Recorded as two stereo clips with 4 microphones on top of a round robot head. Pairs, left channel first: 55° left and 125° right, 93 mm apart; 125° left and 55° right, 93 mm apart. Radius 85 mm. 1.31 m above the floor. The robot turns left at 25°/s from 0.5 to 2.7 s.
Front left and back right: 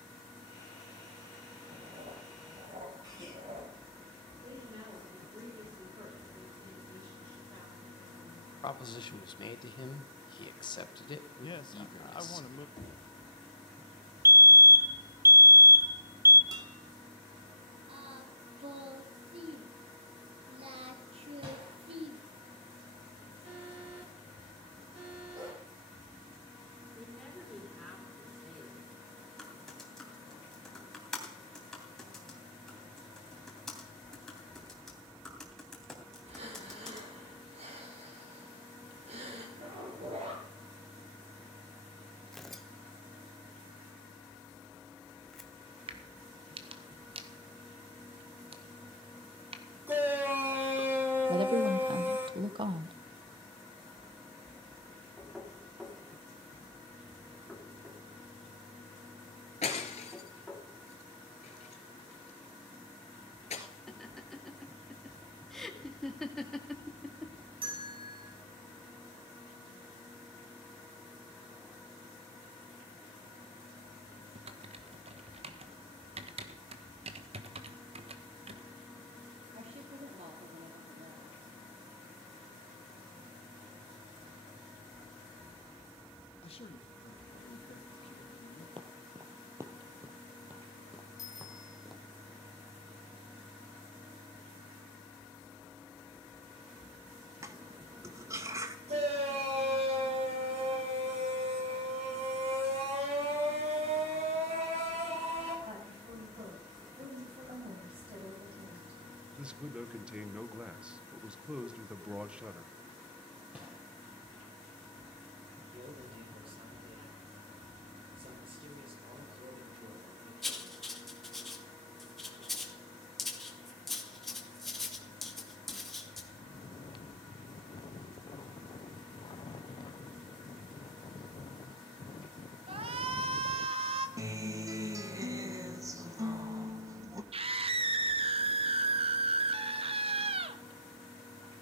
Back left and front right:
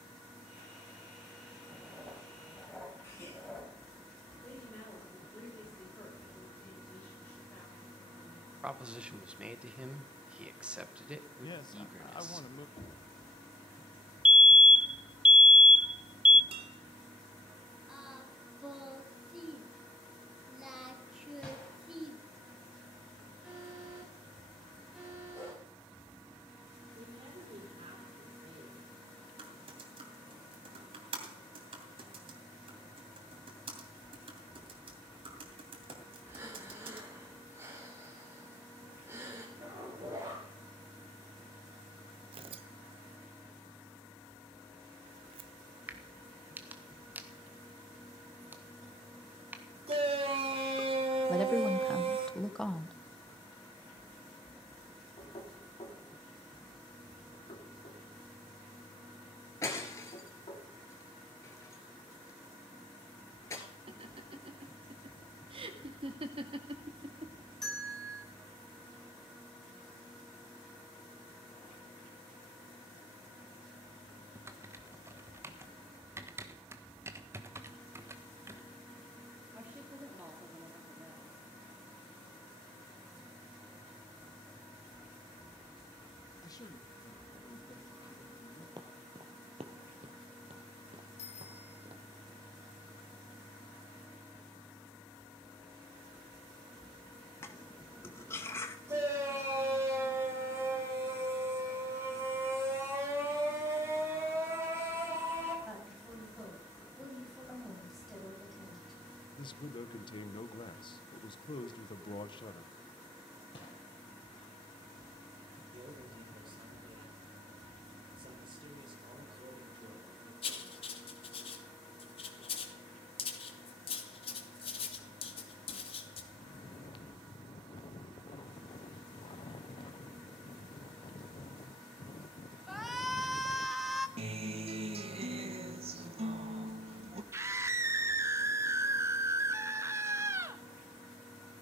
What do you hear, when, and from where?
1.7 s writing: 125° right, 4 m; by 3.7 s 150° right, 4 m
3.0 s a gasp: 175° right, 8.5 m
4.4 s a woman speaking: 165° right, 6.5 m
8.6 s a man speaking: 20° left, 1.4 m
11.4 s a man speaking: 90° left, 0.7 m
12.8 s knocking: 95° left, 3.5 m
14.2 s a fire alarm: 125° right, 1.0 m
16.5 s dishes clattering: 70° right, 2.5 m
17.9 s singing: 140° right, 2.5 m
21.4 s a gunshot: 160° right, 9.5 m
23.4 s an alarm: 140° right, 9.5 m
25.3 s a dog barking: 175° right, 6 m
26.9 s a woman speaking: 35° right, 3.5 m
29.4 s typing on a keyboard: 30° right, 2.5 m
36.3 s breathing: 120° right, 4.5 m
39.6 s a zipper: 115° right, 8 m
42.3 s tearing paper: 30° right, 0.6 m
45.9 s a crack: 125° right, 1.7 m
49.9 s a shout: 55° right, 2 m
51.3 s a woman speaking: 155° right, 1.1 m
55.2 s knocking: 155° left, 3.5 m
59.6 s breaking glass: 65° left, 1.8 m
63.9 s laughter: 30° right, 2.5 m
67.6 s a bell: 150° right, 7.5 m
74.3 s typing on a keyboard: 120° right, 1.3 m
79.5 s a woman speaking: 130° right, 2.5 m
86.4 s a man speaking: 75° left, 2.5 m
88.8 s footsteps: 95° right, 1.5 m; by 92.0 s 35° right, 2.5 m
91.2 s a bicycle bell: 115° left, 3.5 m
97.4 s cutlery clinking: straight behind, 0.6 m
98.9 s a shout: 120° right, 5.5 m
105.7 s a woman speaking: 145° right, 8.5 m
109.4 s a man speaking: 160° left, 1.0 m
113.5 s a gunshot: 160° left, 5.5 m
115.7 s a man speaking: 95° right, 5 m
120.4 s writing: 145° left, 2.5 m
126.3 s snoring: 95° left, 0.6 m
132.7 s a shout: 145° right, 1.5 m
134.2 s a guitar: 65° right, 1.1 m
137.3 s a scream: 120° right, 1.2 m